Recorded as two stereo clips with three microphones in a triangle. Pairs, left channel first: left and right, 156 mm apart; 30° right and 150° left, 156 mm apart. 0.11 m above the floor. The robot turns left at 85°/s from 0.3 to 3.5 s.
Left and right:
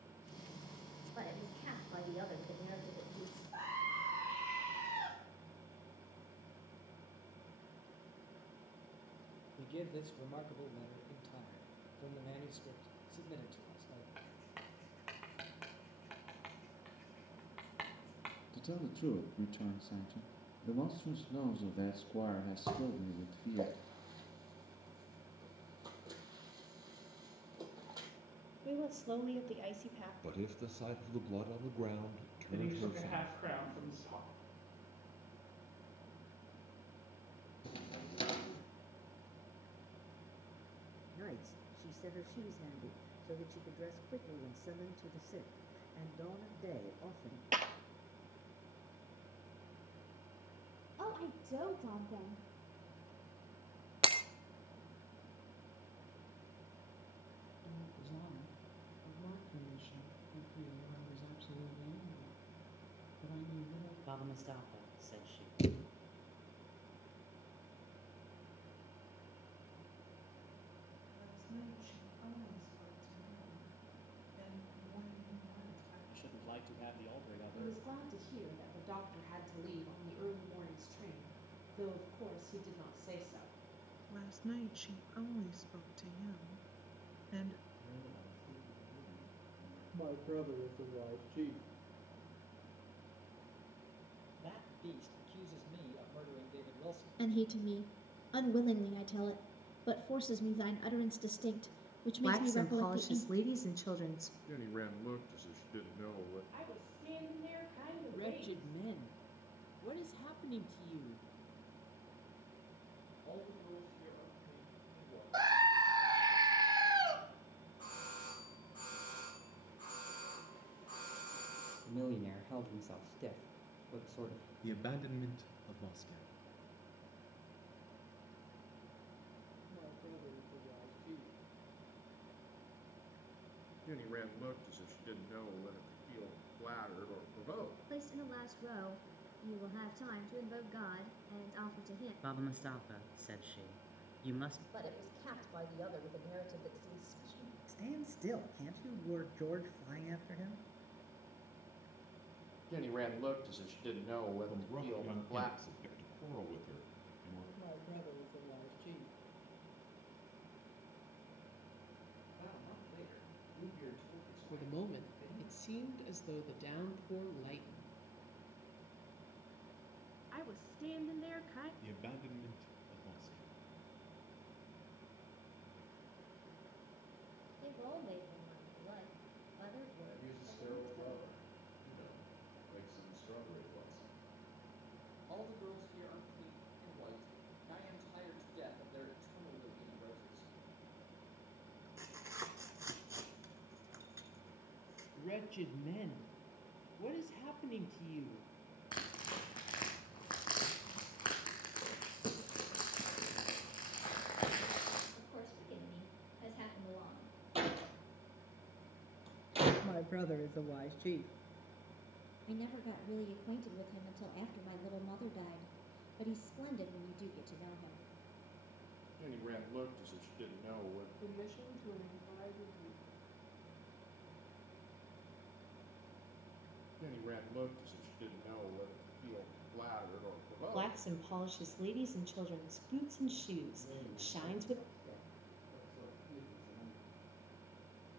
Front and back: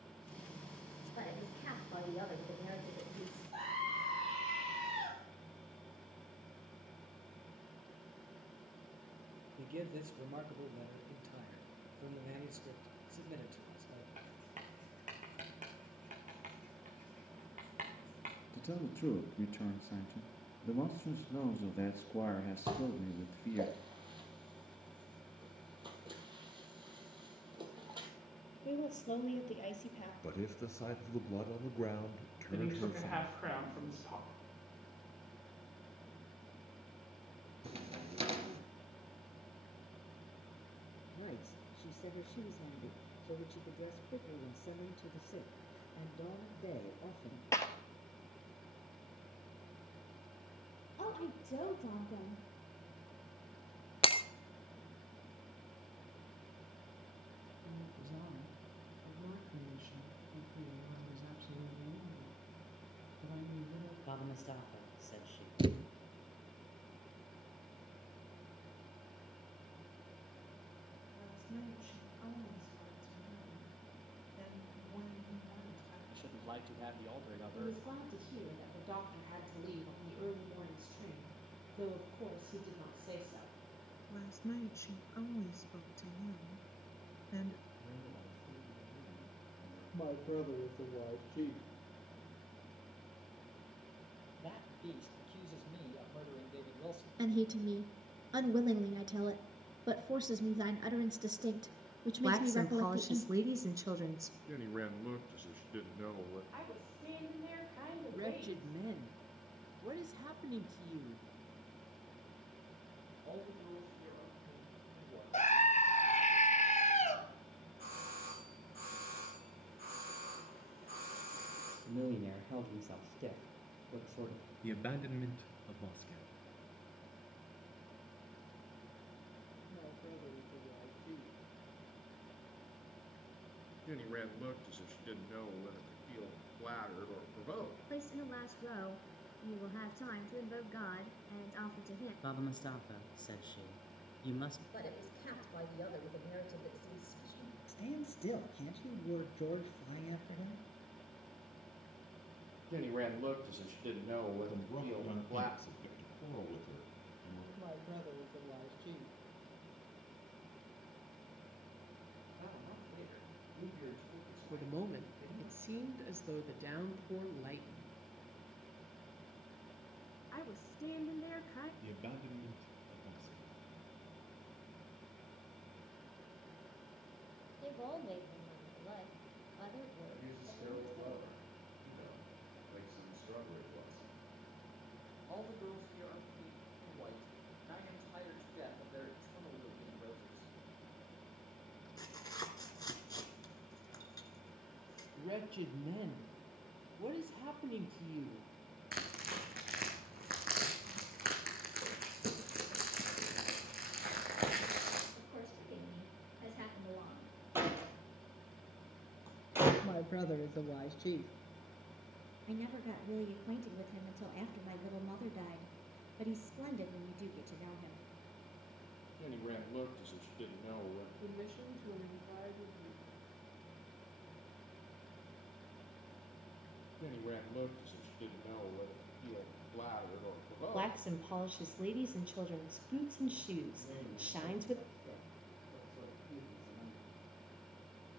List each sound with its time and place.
1.1 s a woman speaking: 10° right, 7 m; by 3.4 s 160° left, 7 m
3.5 s a scream: 160° right, 4 m
9.6 s a man speaking: 145° left, 3 m
14.2 s writing: 175° right, 3.5 m
18.5 s a man speaking: 40° left, 1.8 m
22.7 s dishes clattering: 150° right, 2.5 m
28.6 s a woman speaking: 55° right, 3 m
30.2 s a man speaking: 90° right, 1.7 m
32.5 s a woman speaking: 125° right, 8 m
37.6 s a crack: 125° left, 2 m
41.1 s a woman speaking: 30° right, 1.5 m
47.5 s a clap: 100° right, 1.7 m
51.0 s a woman speaking: 65° right, 3 m
54.0 s breaking glass: 60° right, 0.7 m
57.6 s a woman speaking: 135° left, 3.5 m
64.1 s a man speaking: 60° right, 3 m
65.6 s a thud: 110° left, 0.6 m
71.2 s a woman speaking: 125° right, 7.5 m
76.1 s a man speaking: 95° left, 3 m
77.5 s a woman speaking: 155° right, 4.5 m
84.1 s a woman speaking: 10° right, 1.2 m
87.8 s a man speaking: 125° right, 6 m
89.9 s a woman speaking: 90° right, 2.5 m
94.4 s a man speaking: 125° right, 3.5 m
97.2 s a woman speaking: 110° left, 1.4 m
102.2 s a woman speaking: 120° left, 1.3 m
104.5 s a man speaking: 95° left, 1.4 m
106.5 s a woman speaking: 140° right, 9.5 m
108.1 s a man speaking: 110° left, 1.3 m
113.2 s a man speaking: 120° left, 5 m
115.3 s a scream: 35° right, 1.6 m
117.8 s a doorbell: 150° left, 9.5 m
121.8 s a man speaking: straight behind, 3 m
124.6 s a man speaking: 45° left, 1.7 m
129.7 s a woman speaking: 85° right, 2 m
133.9 s a man speaking: 45° left, 1.8 m
137.9 s a woman speaking: 80° right, 1.3 m
142.2 s a man speaking: 15° right, 1.2 m
144.7 s a woman speaking: 35° right, 4.5 m
147.7 s a man speaking: 25° right, 2 m
152.7 s a man speaking: straight behind, 3.5 m
154.5 s a man speaking: 10° left, 2.5 m
157.6 s a woman speaking: 95° left, 2.5 m
162.3 s a man speaking: 130° left, 9 m
164.5 s a woman speaking: 80° left, 1.8 m
170.3 s a woman speaking: 20° right, 1.1 m
171.8 s a man speaking: straight behind, 2.5 m
177.6 s a woman speaking: 120° right, 3.5 m
180.2 s a man speaking: 135° left, 7.5 m
185.3 s a man speaking: 135° right, 5.5 m
192.0 s tearing paper: 45° right, 1.8 m
195.2 s a man speaking: 105° left, 2 m
198.9 s tearing paper: 150° left, 3.5 m
205.2 s a woman speaking: 140° left, 9.5 m
207.6 s a door slam: 135° right, 3 m
209.8 s a woman speaking: 20° left, 1.4 m
212.5 s a woman speaking: 130° left, 1.9 m
219.2 s a man speaking: 70° right, 3.5 m
221.2 s a woman speaking: 160° left, 5 m
227.0 s a man speaking: 70° right, 3 m
230.7 s a woman speaking: 130° right, 2.5 m
233.8 s a man speaking: 150° right, 8.5 m